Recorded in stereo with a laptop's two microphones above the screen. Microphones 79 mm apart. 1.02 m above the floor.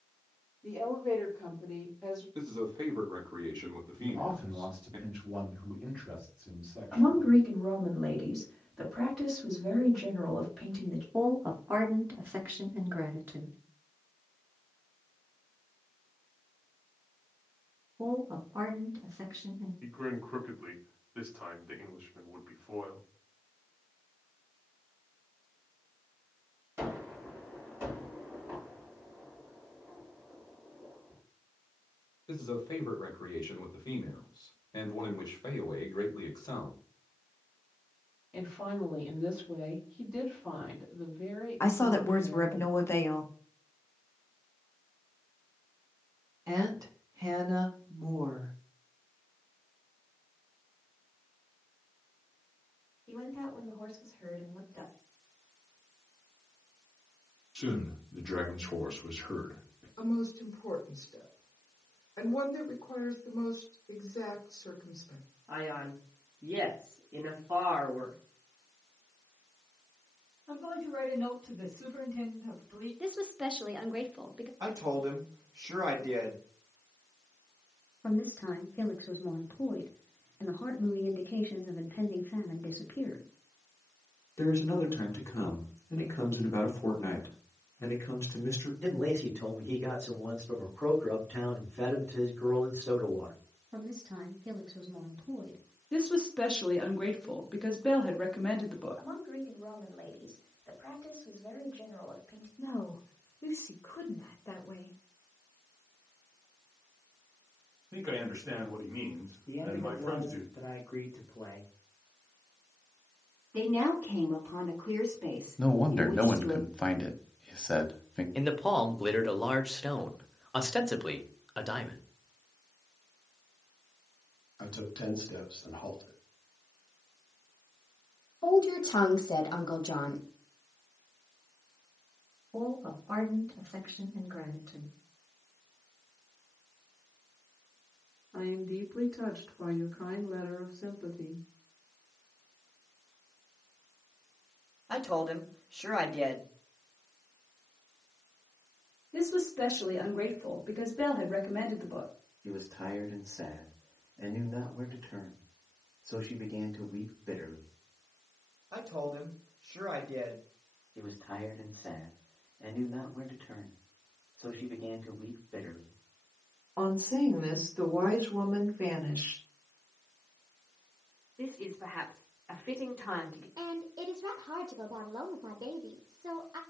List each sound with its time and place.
0.6 s a woman speaking: 15° right (ahead or behind), 1.8 m; by 2.2 s 5° left (ahead or behind), 0.9 m
2.4 s a man speaking: 65° right (ahead or behind), 0.9 m
4.0 s a man speaking: 5° right (ahead or behind), 2 m
6.9 s a woman speaking: 5° right (ahead or behind), 1.7 m
11.1 s a woman speaking: 30° right (ahead or behind), 0.6 m
18.0 s a woman speaking: 45° right (ahead or behind), 1.5 m
19.8 s a man speaking: 15° right (ahead or behind), 1.0 m
26.8 s a gunshot: 35° right (ahead or behind), 2 m
32.3 s a man speaking: 60° left (ahead or behind), 1.1 m
38.3 s a woman speaking: 10° right (ahead or behind), 1.9 m
41.6 s a woman speaking: 35° left (ahead or behind), 0.5 m
46.5 s a woman speaking: 50° right (ahead or behind), 1.1 m
53.1 s a woman speaking: 5° left (ahead or behind), 1.9 m
57.5 s a man speaking: 5° right (ahead or behind), 1.3 m
60.0 s a woman speaking: 55° left (ahead or behind), 1.1 m
65.5 s a man speaking: 40° right (ahead or behind), 1.6 m
70.5 s a man speaking: 10° right (ahead or behind), 1.7 m
73.0 s a woman speaking: 15° right (ahead or behind), 0.6 m
74.6 s a man speaking: 50° right (ahead or behind), 1.1 m
78.0 s a woman speaking: 20° left (ahead or behind), 0.6 m
84.4 s a man speaking: 35° left (ahead or behind), 1.0 m
88.8 s a man speaking: 5° right (ahead or behind), 1.7 m
93.7 s a woman speaking: 55° right (ahead or behind), 1.0 m
95.9 s a woman speaking: 10° left (ahead or behind), 0.5 m
99.0 s a woman speaking: 30° right (ahead or behind), 2 m
102.6 s a woman speaking: 40° left (ahead or behind), 0.5 m
107.9 s a man speaking: 45° right (ahead or behind), 1.3 m
109.5 s a man speaking: 40° left (ahead or behind), 1.0 m
113.5 s a woman speaking: 40° right (ahead or behind), 2 m
115.6 s a man speaking: 10° left (ahead or behind), 0.6 m
118.3 s a man speaking: centre (ahead or behind), 0.5 m
124.6 s a man speaking: 80° left, 1.0 m
128.4 s a woman speaking: 65° left (ahead or behind), 0.7 m
132.5 s a woman speaking: 40° right (ahead or behind), 1.2 m
138.3 s a woman speaking: 5° left (ahead or behind), 2.5 m
144.9 s a man speaking: centre (ahead or behind), 0.7 m
149.1 s a woman speaking: 10° right (ahead or behind), 1.6 m
152.4 s a man speaking: 40° right (ahead or behind), 1.7 m
158.7 s a man speaking: 60° right (ahead or behind), 0.7 m
160.9 s a man speaking: 25° right (ahead or behind), 1.9 m
166.8 s a woman speaking: 25° right (ahead or behind), 1.2 m
171.4 s a woman speaking: 30° right (ahead or behind), 1.6 m
173.6 s a woman speaking: 55° right (ahead or behind), 0.5 m